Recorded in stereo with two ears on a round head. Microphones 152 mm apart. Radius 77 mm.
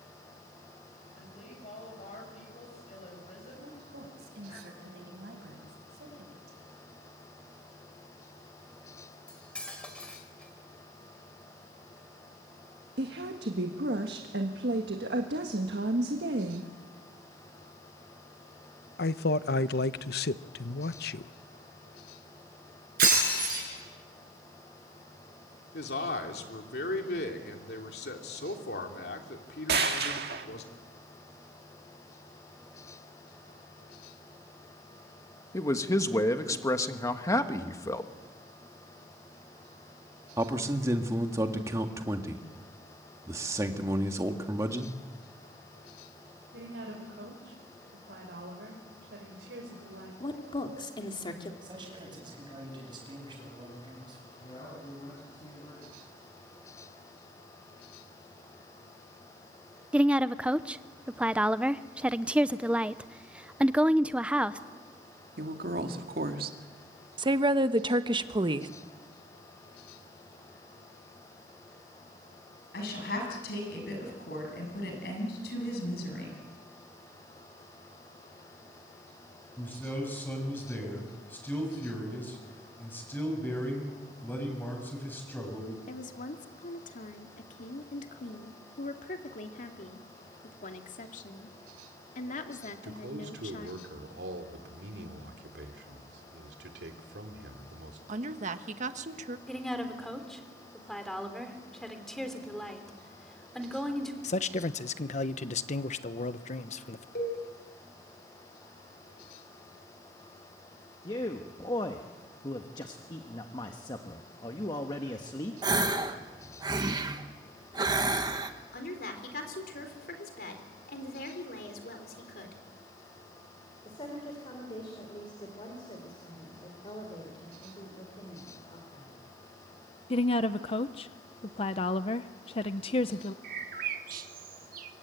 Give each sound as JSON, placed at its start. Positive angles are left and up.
{"t": 1.1, "sound": "a woman speaking", "side_deg": 45, "distance_m": 5.5}
{"t": 3.6, "sound": "a woman speaking", "side_deg": -80, "distance_m": 7.5}
{"t": 9.3, "sound": "cutlery clinking", "side_deg": 5, "distance_m": 2.5}
{"t": 13.0, "sound": "a woman speaking", "side_deg": -80, "distance_m": 1.7}
{"t": 19.0, "sound": "a man speaking", "side_deg": 70, "distance_m": 0.9}
{"t": 23.0, "sound": "breaking glass", "side_deg": -65, "distance_m": 8.0}
{"t": 25.7, "sound": "a man speaking", "side_deg": 70, "distance_m": 3.0}
{"t": 29.7, "sound": "a gunshot", "side_deg": -75, "distance_m": 1.8}
{"t": 35.5, "sound": "a man speaking", "side_deg": 20, "distance_m": 1.6}
{"t": 40.4, "sound": "a man speaking", "side_deg": -20, "distance_m": 1.8}
{"t": 46.5, "sound": "a woman speaking", "side_deg": -85, "distance_m": 5.0}
{"t": 50.2, "sound": "a woman speaking", "side_deg": 30, "distance_m": 3.0}
{"t": 51.6, "sound": "a man speaking", "side_deg": -25, "distance_m": 9.0}
{"t": 54.4, "sound": "a man speaking", "side_deg": 30, "distance_m": 9.5}
{"t": 59.9, "sound": "a woman speaking", "side_deg": -5, "distance_m": 0.6}
{"t": 65.4, "sound": "a woman speaking", "side_deg": -60, "distance_m": 2.0}
{"t": 67.2, "sound": "a woman speaking", "side_deg": -30, "distance_m": 1.0}
{"t": 72.7, "sound": "a woman speaking", "side_deg": 65, "distance_m": 7.5}
{"t": 79.6, "sound": "a man speaking", "side_deg": 15, "distance_m": 7.5}
{"t": 85.9, "sound": "a woman speaking", "side_deg": 55, "distance_m": 2.0}
{"t": 92.8, "sound": "a man speaking", "side_deg": -85, "distance_m": 3.5}
{"t": 98.1, "sound": "a woman speaking", "side_deg": -50, "distance_m": 1.5}
{"t": 99.5, "sound": "a woman speaking", "side_deg": 0, "distance_m": 3.5}
{"t": 104.2, "sound": "a man speaking", "side_deg": 45, "distance_m": 1.1}
{"t": 107.2, "sound": "a cowbell", "side_deg": 60, "distance_m": 8.0}
{"t": 111.0, "sound": "a man speaking", "side_deg": 25, "distance_m": 1.2}
{"t": 115.6, "sound": "a gasp", "side_deg": -25, "distance_m": 1.5}
{"t": 118.7, "sound": "a woman speaking", "side_deg": 60, "distance_m": 4.5}
{"t": 123.8, "sound": "a woman speaking", "side_deg": 30, "distance_m": 3.5}
{"t": 130.1, "sound": "a woman speaking", "side_deg": 35, "distance_m": 0.7}
{"t": 133.4, "sound": "a bird", "side_deg": -60, "distance_m": 1.7}